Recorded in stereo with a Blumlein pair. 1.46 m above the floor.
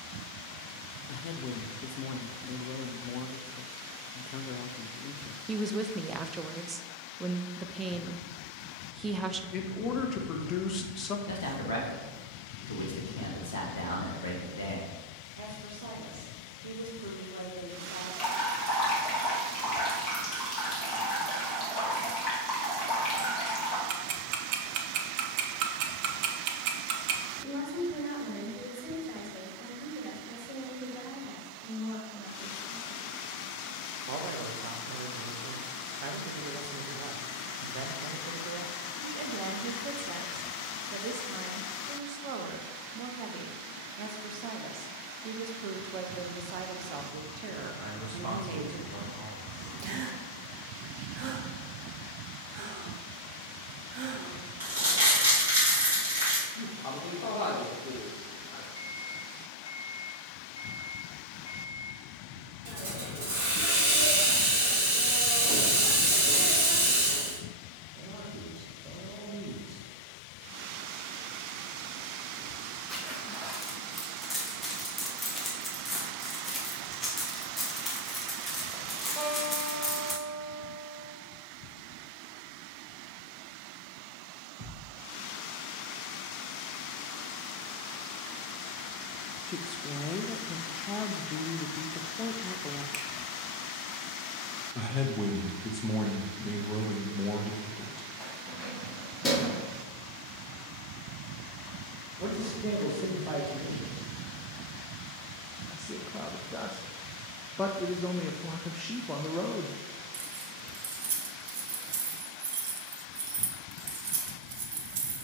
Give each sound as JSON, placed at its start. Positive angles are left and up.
{"t": 1.1, "sound": "a man speaking", "azimuth_deg": 45, "distance_m": 0.7}
{"t": 5.5, "sound": "a woman speaking", "azimuth_deg": -15, "distance_m": 0.6}
{"t": 9.5, "sound": "a man speaking", "azimuth_deg": 30, "distance_m": 0.9}
{"t": 11.3, "sound": "a man speaking", "azimuth_deg": 60, "distance_m": 1.4}
{"t": 15.4, "sound": "a woman speaking", "azimuth_deg": -65, "distance_m": 1.8}
{"t": 18.2, "sound": "dripping", "azimuth_deg": 30, "distance_m": 2.5}
{"t": 23.9, "sound": "ticking", "azimuth_deg": -45, "distance_m": 0.7}
{"t": 27.4, "sound": "a woman speaking", "azimuth_deg": 30, "distance_m": 3.0}
{"t": 34.1, "sound": "a man speaking", "azimuth_deg": -55, "distance_m": 0.8}
{"t": 39.0, "sound": "a woman speaking", "azimuth_deg": -45, "distance_m": 1.0}
{"t": 44.0, "sound": "a woman speaking", "azimuth_deg": -45, "distance_m": 0.9}
{"t": 47.8, "sound": "a man speaking", "azimuth_deg": -55, "distance_m": 3.0}
{"t": 49.8, "sound": "a gasp", "azimuth_deg": -45, "distance_m": 1.1}
{"t": 54.6, "sound": "crumpling", "azimuth_deg": -65, "distance_m": 2.5}
{"t": 56.5, "sound": "a man speaking", "azimuth_deg": 45, "distance_m": 1.7}
{"t": 58.8, "sound": "a microwave", "azimuth_deg": 60, "distance_m": 0.8}
{"t": 62.6, "sound": "a hiss", "azimuth_deg": -55, "distance_m": 3.0}
{"t": 68.0, "sound": "a man speaking", "azimuth_deg": -40, "distance_m": 1.4}
{"t": 72.9, "sound": "a zipper", "azimuth_deg": 10, "distance_m": 1.6}
{"t": 79.2, "sound": "a guitar", "azimuth_deg": -10, "distance_m": 2.0}
{"t": 84.6, "sound": "a thud", "azimuth_deg": -40, "distance_m": 2.5}
{"t": 89.5, "sound": "a woman speaking", "azimuth_deg": 25, "distance_m": 0.6}
{"t": 92.9, "sound": "a finger snap", "azimuth_deg": 0, "distance_m": 0.8}
{"t": 94.8, "sound": "a man speaking", "azimuth_deg": 25, "distance_m": 1.1}
{"t": 98.2, "sound": "keys jangling", "azimuth_deg": 10, "distance_m": 2.0}
{"t": 102.2, "sound": "a man speaking", "azimuth_deg": -35, "distance_m": 2.5}
{"t": 105.7, "sound": "a man speaking", "azimuth_deg": 10, "distance_m": 0.6}
{"t": 110.1, "sound": "keys jangling", "azimuth_deg": -50, "distance_m": 1.0}